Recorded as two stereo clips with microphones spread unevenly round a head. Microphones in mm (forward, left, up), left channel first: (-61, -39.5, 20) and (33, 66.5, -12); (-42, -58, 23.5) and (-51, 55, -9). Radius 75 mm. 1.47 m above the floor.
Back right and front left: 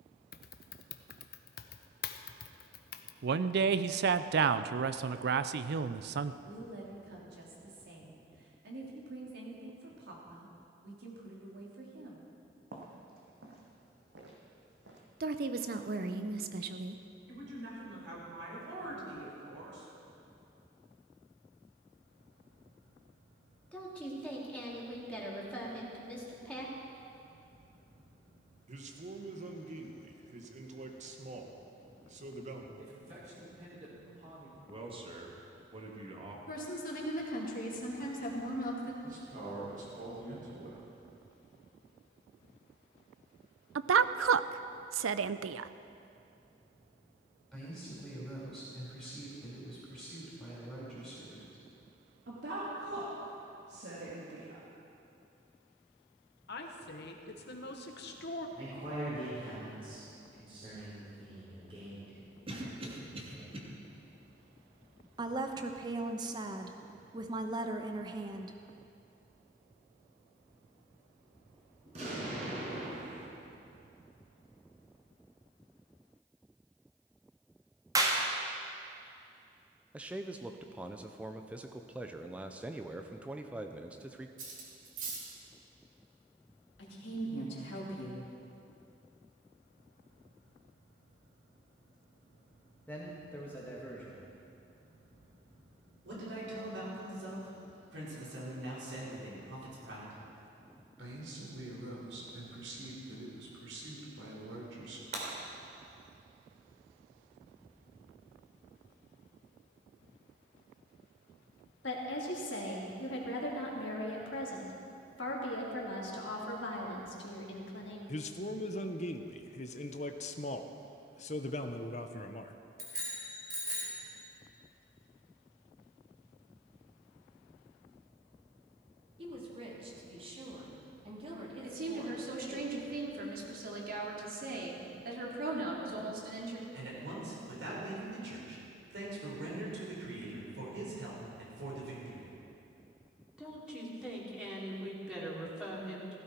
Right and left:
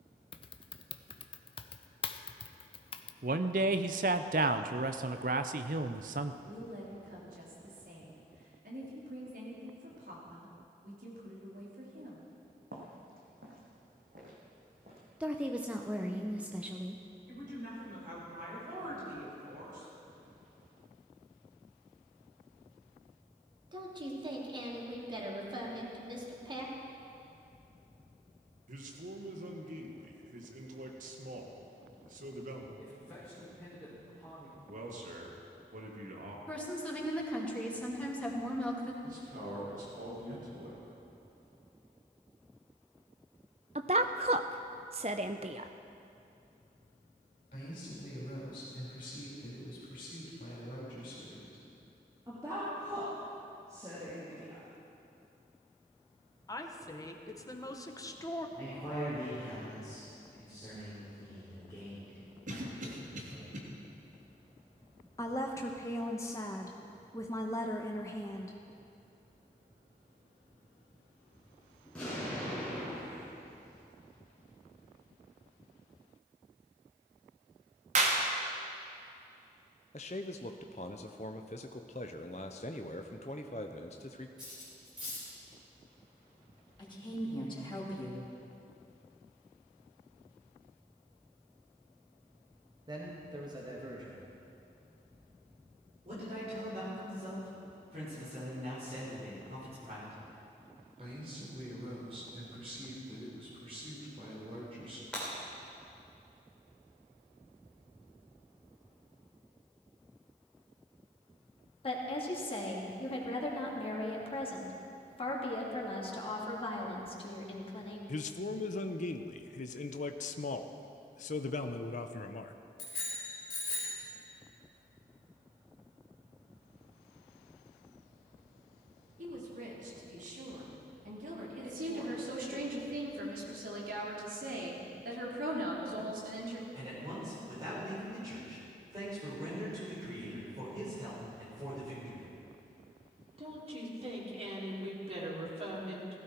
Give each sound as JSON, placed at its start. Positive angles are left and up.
{"t": 0.3, "sound": "typing on a keyboard", "azimuth_deg": -115, "distance_m": 0.6}
{"t": 3.2, "sound": "a man speaking", "azimuth_deg": 65, "distance_m": 0.6}
{"t": 6.4, "sound": "a woman speaking", "azimuth_deg": 65, "distance_m": 3.0}
{"t": 12.7, "sound": "footsteps", "azimuth_deg": 80, "distance_m": 3.5}
{"t": 15.2, "sound": "a woman speaking", "azimuth_deg": 10, "distance_m": 0.8}
{"t": 17.3, "sound": "a woman speaking", "azimuth_deg": 55, "distance_m": 6.0}
{"t": 23.7, "sound": "a woman speaking", "azimuth_deg": 145, "distance_m": 3.0}
{"t": 28.7, "sound": "a man speaking", "azimuth_deg": 90, "distance_m": 1.7}
{"t": 32.8, "sound": "a man speaking", "azimuth_deg": 0, "distance_m": 6.0}
{"t": 34.7, "sound": "a man speaking", "azimuth_deg": 105, "distance_m": 2.5}
{"t": 36.5, "sound": "a woman speaking", "azimuth_deg": -165, "distance_m": 2.5}
{"t": 39.0, "sound": "a man speaking", "azimuth_deg": 85, "distance_m": 5.5}
{"t": 43.8, "sound": "a woman speaking", "azimuth_deg": 35, "distance_m": 0.5}
{"t": 47.5, "sound": "a man speaking", "azimuth_deg": -40, "distance_m": 4.0}
{"t": 52.3, "sound": "a woman speaking", "azimuth_deg": 20, "distance_m": 2.5}
{"t": 56.5, "sound": "a woman speaking", "azimuth_deg": -150, "distance_m": 1.5}
{"t": 58.6, "sound": "a man speaking", "azimuth_deg": -15, "distance_m": 4.0}
{"t": 62.5, "sound": "a cough", "azimuth_deg": 100, "distance_m": 3.0}
{"t": 65.2, "sound": "a woman speaking", "azimuth_deg": -20, "distance_m": 0.9}
{"t": 71.9, "sound": "an explosion", "azimuth_deg": -5, "distance_m": 4.5}
{"t": 78.0, "sound": "a clap", "azimuth_deg": 120, "distance_m": 2.0}
{"t": 79.9, "sound": "a man speaking", "azimuth_deg": -30, "distance_m": 0.7}
{"t": 84.4, "sound": "cutlery clinking", "azimuth_deg": 5, "distance_m": 3.0}
{"t": 86.8, "sound": "a woman speaking", "azimuth_deg": -135, "distance_m": 3.0}
{"t": 92.9, "sound": "a man speaking", "azimuth_deg": 150, "distance_m": 1.9}
{"t": 96.0, "sound": "a man speaking", "azimuth_deg": 40, "distance_m": 5.5}
{"t": 101.0, "sound": "a man speaking", "azimuth_deg": 35, "distance_m": 4.0}
{"t": 105.1, "sound": "breaking glass", "azimuth_deg": -5, "distance_m": 3.0}
{"t": 111.8, "sound": "a woman speaking", "azimuth_deg": -125, "distance_m": 3.0}
{"t": 118.1, "sound": "a man speaking", "azimuth_deg": -85, "distance_m": 0.7}
{"t": 122.8, "sound": "a bicycle bell", "azimuth_deg": -25, "distance_m": 4.5}
{"t": 129.2, "sound": "a woman speaking", "azimuth_deg": 100, "distance_m": 3.5}
{"t": 131.6, "sound": "a woman speaking", "azimuth_deg": 75, "distance_m": 3.0}
{"t": 136.7, "sound": "a man speaking", "azimuth_deg": 25, "distance_m": 5.0}
{"t": 143.4, "sound": "a woman speaking", "azimuth_deg": 135, "distance_m": 3.5}